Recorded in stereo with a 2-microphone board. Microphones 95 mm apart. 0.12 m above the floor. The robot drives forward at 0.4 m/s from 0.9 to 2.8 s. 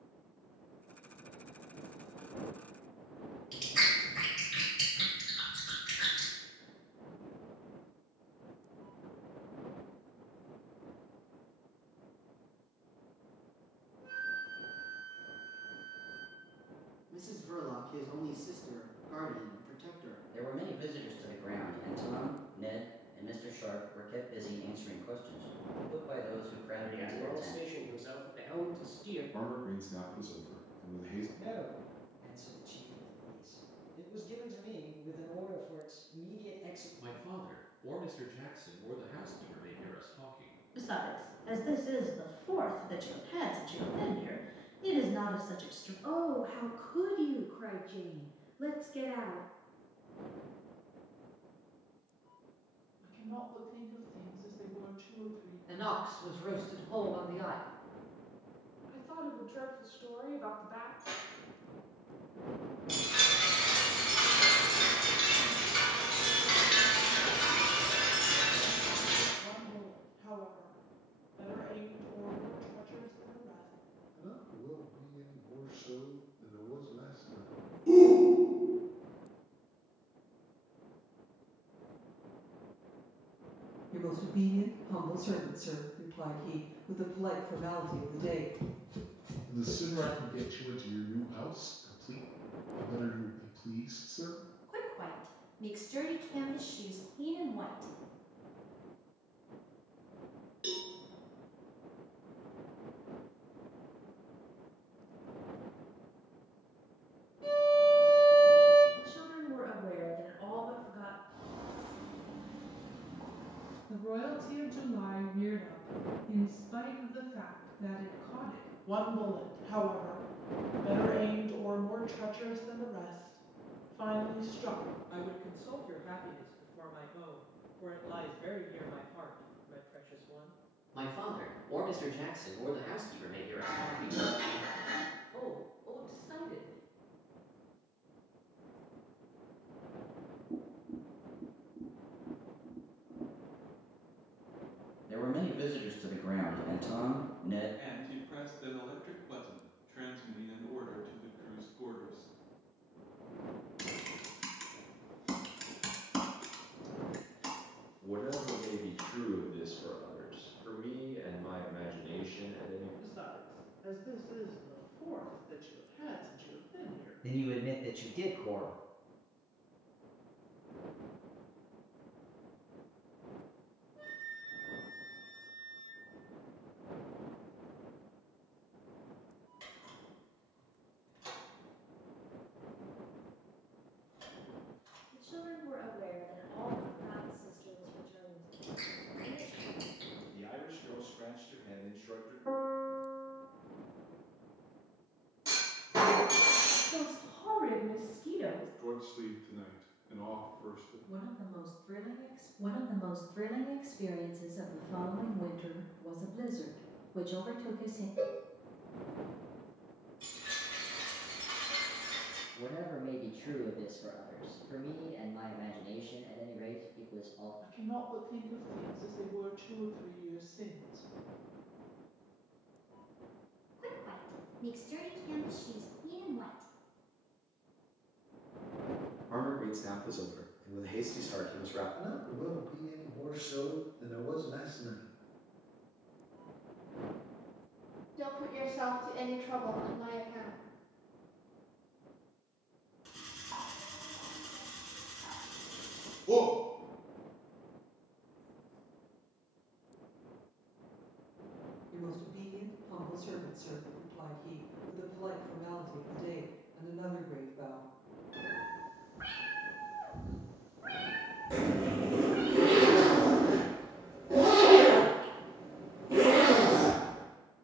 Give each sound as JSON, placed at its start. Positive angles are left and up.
{"t": 3.5, "sound": "chewing", "side_deg": 0, "distance_m": 1.9}
{"t": 14.0, "sound": "a flute", "side_deg": -55, "distance_m": 0.7}
{"t": 17.1, "sound": "a man speaking", "side_deg": -5, "distance_m": 1.7}
{"t": 20.3, "sound": "a man speaking", "side_deg": -25, "distance_m": 1.6}
{"t": 26.9, "sound": "a man speaking", "side_deg": -10, "distance_m": 1.3}
{"t": 29.3, "sound": "a man speaking", "side_deg": 20, "distance_m": 1.2}
{"t": 31.4, "sound": "a man speaking", "side_deg": -35, "distance_m": 1.6}
{"t": 37.0, "sound": "a man speaking", "side_deg": -15, "distance_m": 1.5}
{"t": 40.7, "sound": "a woman speaking", "side_deg": 0, "distance_m": 1.1}
{"t": 46.0, "sound": "a woman speaking", "side_deg": -15, "distance_m": 1.4}
{"t": 53.0, "sound": "a woman speaking", "side_deg": -40, "distance_m": 1.9}
{"t": 55.7, "sound": "a man speaking", "side_deg": -10, "distance_m": 1.1}
{"t": 58.9, "sound": "a woman speaking", "side_deg": 5, "distance_m": 1.2}
{"t": 61.0, "sound": "keys jangling", "side_deg": -35, "distance_m": 2.0}
{"t": 62.9, "sound": "a chime", "side_deg": 0, "distance_m": 1.1}
{"t": 69.4, "sound": "a woman speaking", "side_deg": -10, "distance_m": 1.5}
{"t": 74.2, "sound": "a man speaking", "side_deg": 0, "distance_m": 1.4}
{"t": 77.9, "sound": "a shout", "side_deg": -5, "distance_m": 1.1}
{"t": 83.9, "sound": "a woman speaking", "side_deg": 20, "distance_m": 1.6}
{"t": 87.5, "sound": "running footsteps", "side_deg": -60, "distance_m": 0.8}
{"t": 89.5, "sound": "a man speaking", "side_deg": 35, "distance_m": 1.4}
{"t": 94.7, "sound": "a woman speaking", "side_deg": -40, "distance_m": 1.5}
{"t": 100.6, "sound": "a cowbell", "side_deg": -15, "distance_m": 0.8}
{"t": 107.4, "sound": "a violin", "side_deg": 55, "distance_m": 0.7}
{"t": 109.0, "sound": "a woman speaking", "side_deg": -5, "distance_m": 1.2}
{"t": 111.3, "sound": "footsteps", "side_deg": -60, "distance_m": 0.9}
{"t": 113.9, "sound": "a woman speaking", "side_deg": 15, "distance_m": 1.4}
{"t": 118.9, "sound": "a woman speaking", "side_deg": 0, "distance_m": 1.1}
{"t": 125.1, "sound": "a woman speaking", "side_deg": 20, "distance_m": 1.2}
{"t": 130.9, "sound": "a man speaking", "side_deg": -20, "distance_m": 1.2}
{"t": 133.6, "sound": "dishes clattering", "side_deg": -25, "distance_m": 1.4}
{"t": 135.3, "sound": "a woman speaking", "side_deg": 15, "distance_m": 1.6}
{"t": 140.5, "sound": "tapping", "side_deg": -55, "distance_m": 0.5}
{"t": 145.1, "sound": "a man speaking", "side_deg": 20, "distance_m": 1.1}
{"t": 147.8, "sound": "a man speaking", "side_deg": -20, "distance_m": 1.3}
{"t": 153.8, "sound": "typing on a keyboard", "side_deg": 5, "distance_m": 0.6}
{"t": 158.0, "sound": "a man speaking", "side_deg": -10, "distance_m": 1.1}
{"t": 163.0, "sound": "a woman speaking", "side_deg": -35, "distance_m": 1.8}
{"t": 167.2, "sound": "a man speaking", "side_deg": -15, "distance_m": 1.2}
{"t": 174.0, "sound": "a flute", "side_deg": 0, "distance_m": 0.6}
{"t": 179.6, "sound": "a camera shutter", "side_deg": -50, "distance_m": 1.9}
{"t": 185.1, "sound": "a woman speaking", "side_deg": -20, "distance_m": 1.4}
{"t": 188.5, "sound": "chewing", "side_deg": -85, "distance_m": 1.0}
{"t": 190.3, "sound": "a man speaking", "side_deg": 0, "distance_m": 1.2}
{"t": 192.4, "sound": "a piano", "side_deg": -40, "distance_m": 1.9}
{"t": 195.4, "sound": "a clunk", "side_deg": -40, "distance_m": 1.6}
{"t": 196.9, "sound": "a woman speaking", "side_deg": -15, "distance_m": 1.5}
{"t": 198.8, "sound": "a man speaking", "side_deg": -5, "distance_m": 1.5}
{"t": 201.1, "sound": "a woman speaking", "side_deg": -10, "distance_m": 1.6}
{"t": 202.6, "sound": "a woman speaking", "side_deg": -10, "distance_m": 1.4}
{"t": 208.2, "sound": "a cowbell", "side_deg": -25, "distance_m": 0.5}
{"t": 210.2, "sound": "a chime", "side_deg": -65, "distance_m": 2.0}
{"t": 212.5, "sound": "a man speaking", "side_deg": 15, "distance_m": 1.9}
{"t": 217.6, "sound": "a woman speaking", "side_deg": -25, "distance_m": 1.5}
{"t": 223.8, "sound": "a woman speaking", "side_deg": -30, "distance_m": 1.4}
{"t": 229.3, "sound": "a man speaking", "side_deg": -15, "distance_m": 1.2}
{"t": 231.9, "sound": "a man speaking", "side_deg": -10, "distance_m": 2.0}
{"t": 238.2, "sound": "a woman speaking", "side_deg": -40, "distance_m": 1.9}
{"t": 243.1, "sound": "cutlery clinking", "side_deg": 0, "distance_m": 0.8}
{"t": 246.3, "sound": "a shout", "side_deg": -30, "distance_m": 1.9}
{"t": 251.9, "sound": "a woman speaking", "side_deg": -40, "distance_m": 1.9}
{"t": 258.3, "sound": "a cat meowing", "side_deg": -30, "distance_m": 0.5}
{"t": 261.5, "sound": "a zipper", "side_deg": -35, "distance_m": 1.6}